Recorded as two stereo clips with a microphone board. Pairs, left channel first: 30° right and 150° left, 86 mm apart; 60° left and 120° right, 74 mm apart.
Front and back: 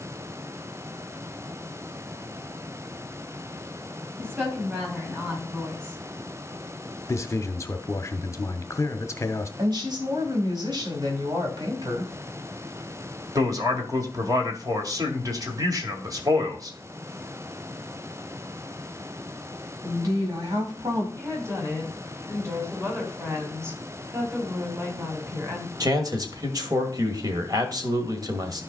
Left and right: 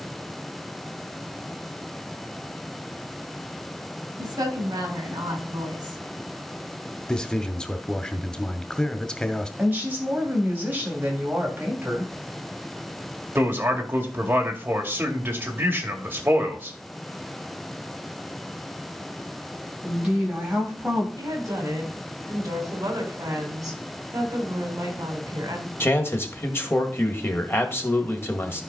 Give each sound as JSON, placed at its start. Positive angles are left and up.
{"t": 4.2, "sound": "a woman speaking", "azimuth_deg": -145, "distance_m": 5.0}
{"t": 7.1, "sound": "a man speaking", "azimuth_deg": -10, "distance_m": 0.9}
{"t": 9.6, "sound": "a woman speaking", "azimuth_deg": 175, "distance_m": 3.0}
{"t": 13.3, "sound": "a man speaking", "azimuth_deg": -175, "distance_m": 2.0}
{"t": 19.8, "sound": "a woman speaking", "azimuth_deg": 175, "distance_m": 3.0}
{"t": 21.1, "sound": "a woman speaking", "azimuth_deg": -155, "distance_m": 3.5}
{"t": 25.8, "sound": "a man speaking", "azimuth_deg": 115, "distance_m": 1.9}